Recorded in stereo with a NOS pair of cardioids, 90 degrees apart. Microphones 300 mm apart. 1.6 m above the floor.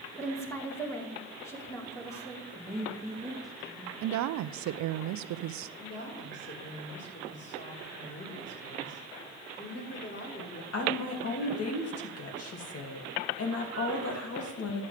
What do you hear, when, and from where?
0.2 s a woman speaking: 10° left, 4 m
2.5 s a woman speaking: straight ahead, 3.5 m
4.0 s a woman speaking: 70° right, 0.7 m
5.8 s a woman speaking: 40° left, 4.5 m
10.7 s a woman speaking: 55° left, 2.5 m